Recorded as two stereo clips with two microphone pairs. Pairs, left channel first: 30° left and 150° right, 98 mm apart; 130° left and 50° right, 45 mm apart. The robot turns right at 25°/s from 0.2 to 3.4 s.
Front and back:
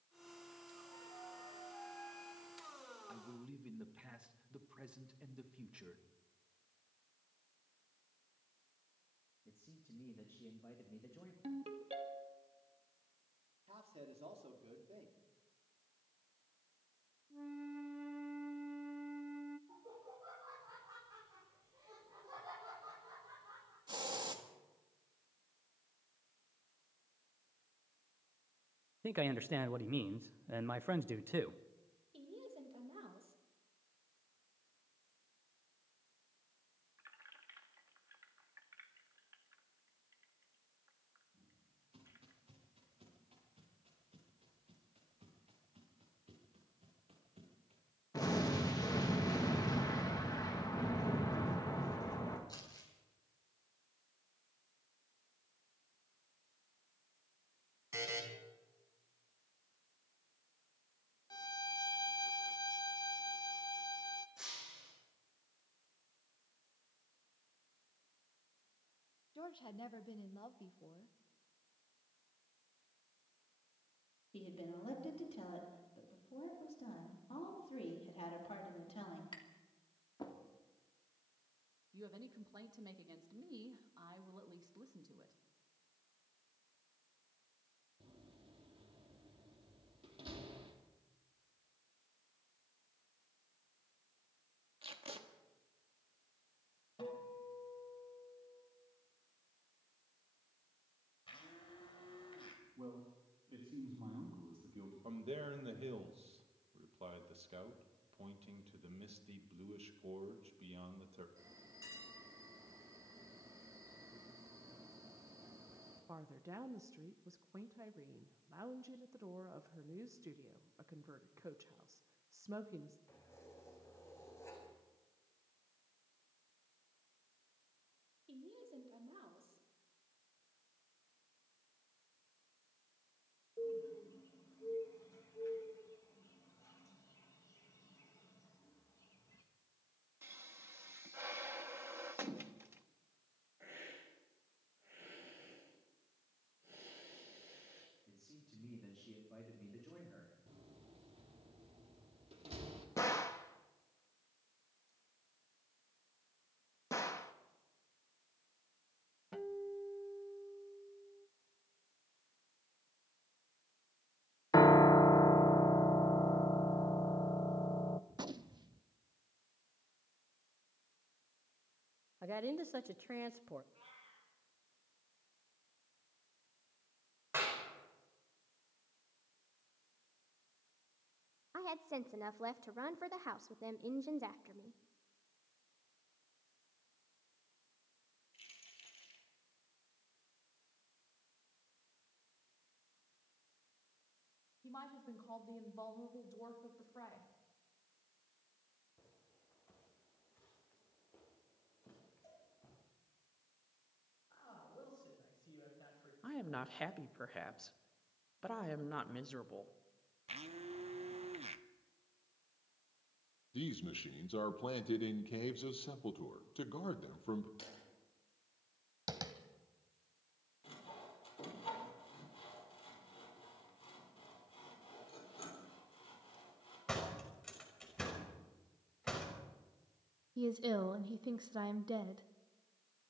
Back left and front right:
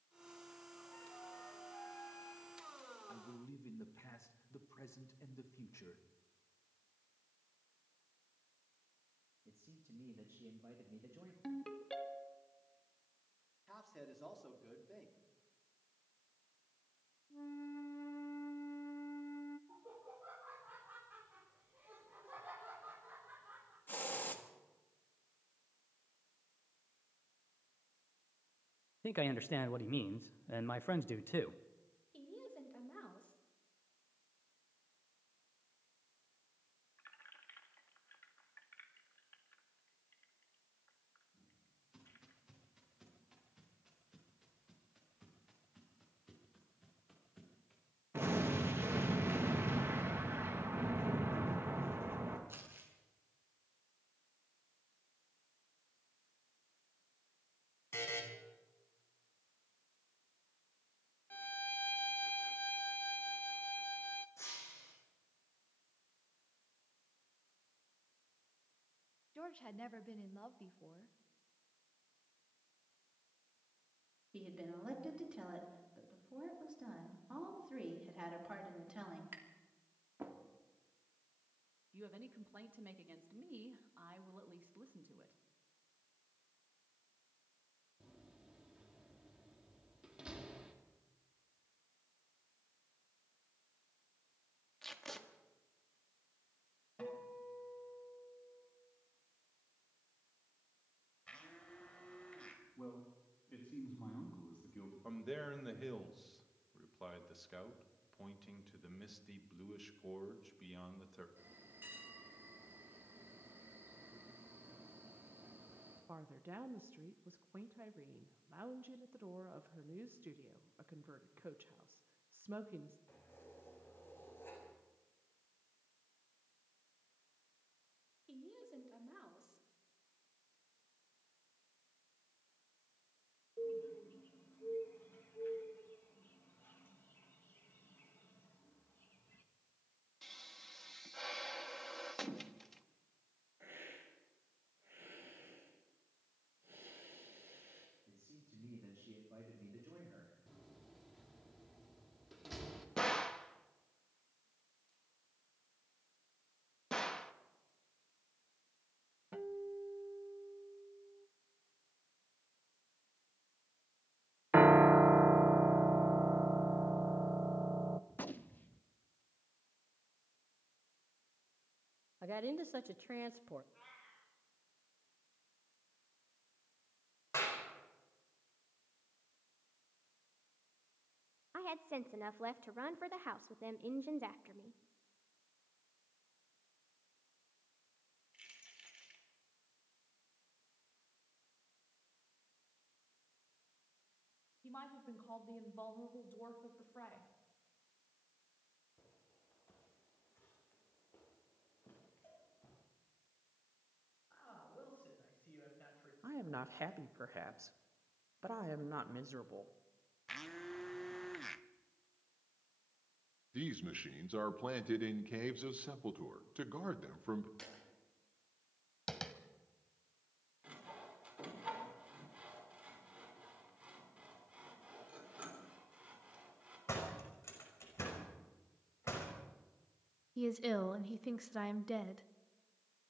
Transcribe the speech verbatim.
I will live in the past, the present, and the future. It seemed to me that she invited me to join her. Cat's head is also good bait. I think I understand what he means, and my friends do too. He isn't a mouse. George had never been in love before. He had been elected to tell it, but before it was done, all three had had a part in the telling. If you have any complaint to make against me, I will at least listen to it. Well, it seems my uncle is the guilty... From there in the hills, replied the scout, pointing to the misty bluish gorge beyond the turf. Farther down the street was quaint Irene, lounging at the door of her new studio, a converted coach house, smoking... He isn't a mouse. It seemed to me that she invited me to join her. I got into such a transport. I had sense enough left to run for the house with them Injuns after me. He might have been called the invulnerable dwarf of the fray. Ah, Wilson, I see you have not forgotten. I am not happy, perhaps, but I am not miserable. These machines are planted in caves of sepulture to guard them from... He is ill, and he thinks that I am dead.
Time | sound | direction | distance
0.9 | a flute | 80° left | 7 m
3.1 | a man speaking | 125° left | 1.9 m
9.4 | a man speaking | 35° right | 2 m
11.4 | a ringtone | 150° right | 2 m
13.7 | a man speaking | 140° right | 3 m
17.3 | a flute | 135° left | 0.7 m
19.7 | laughter | 95° right | 4.5 m
23.9 | a hiss | 170° left | 1.8 m
29.0 | a man speaking | 150° left | 0.6 m
32.1 | a woman speaking | 170° right | 2.5 m
37.0 | keys jangling | 155° left | 2.0 m
41.3 | footsteps | 130° right | 10 m
48.1 | an explosion | 20° right | 2.5 m
52.5 | crumpling | 20° right | 7.5 m
57.9 | a buzzer | 150° left | 5 m
61.3 | a violin | 85° left | 0.6 m
64.4 | breaking glass | 130° left | 9.5 m
69.3 | a woman speaking | 65° left | 1.1 m
74.3 | a woman speaking | 20° left | 4 m
79.3 | tapping | 10° right | 2.5 m
81.9 | a woman speaking | 100° right | 1.9 m
88.0 | a door slam | 125° right | 2.5 m
94.8 | tape being pulled | 150° right | 1.7 m
97.0 | a guitar | 65° left | 5 m
101.3 | a blender | 65° left | 4 m
102.8 | a man speaking | 175° right | 3.5 m
105.0 | a man speaking | 140° right | 2.5 m
111.4 | a bell | 90° right | 4.5 m
116.1 | a woman speaking | 90° right | 1.0 m
123.1 | keys jangling | 95° left | 6.5 m
128.3 | a woman speaking | 125° right | 3.5 m
133.6 | a bird | 90° left | 1.7 m
140.2 | a pop | 155° right | 1.0 m
143.6 | a hiss | 80° right | 8 m
148.1 | a man speaking | 55° right | 4.5 m
150.5 | a door slam | 145° right | 3 m
153.0 | a gunshot | 65° left | 1.0 m
159.3 | a guitar | 60° right | 0.9 m
164.5 | a piano | 10° right | 0.6 m
168.1 | a gunshot | 175° left | 0.6 m
172.2 | a woman speaking | 85° right | 0.5 m
173.7 | a cat meowing | 145° right | 9.5 m
177.3 | a clap | 145° left | 6 m
181.5 | a woman speaking | 90° right | 0.7 m
188.3 | keys jangling | 20° left | 4 m
194.6 | a woman speaking | 90° left | 2.5 m
199.0 | footsteps | 100° left | 5.5 m
202.2 | a cowbell | 85° left | 7.5 m
204.3 | a man speaking | 75° left | 9 m
206.2 | a woman speaking | 55° right | 1.0 m
210.3 | a blender | 150° right | 0.7 m
213.5 | a man speaking | 10° left | 1.1 m
217.6 | a camera shutter | 50° left | 9.5 m
219.1 | tapping | 160° right | 1.7 m
220.6 | sawing | 10° left | 5 m
226.9 | a door slam | 115° left | 5.5 m
230.4 | a woman speaking | 135° right | 0.7 m